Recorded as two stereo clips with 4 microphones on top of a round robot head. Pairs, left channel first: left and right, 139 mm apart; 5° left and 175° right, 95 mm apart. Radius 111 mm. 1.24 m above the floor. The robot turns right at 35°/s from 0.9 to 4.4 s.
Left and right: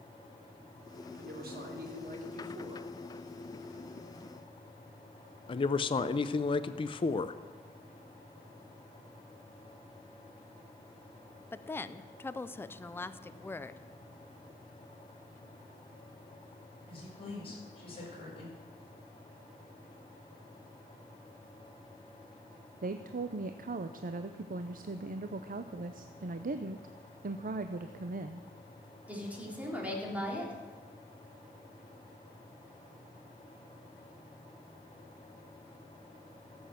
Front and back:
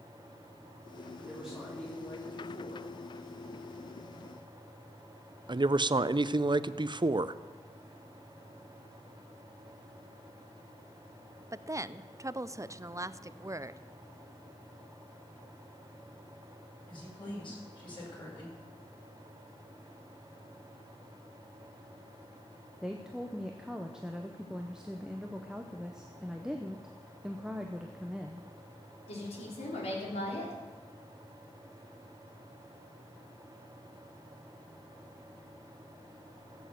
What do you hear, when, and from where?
1.2 s a man speaking: 100° right, 2.5 m; by 2.9 s 40° right, 2.5 m
5.5 s a man speaking: 145° left, 0.6 m
11.5 s a woman speaking: 155° left, 0.6 m
16.9 s a woman speaking: 40° left, 7.5 m
22.8 s a woman speaking: 90° right, 0.6 m
29.1 s a woman speaking: 10° right, 3.5 m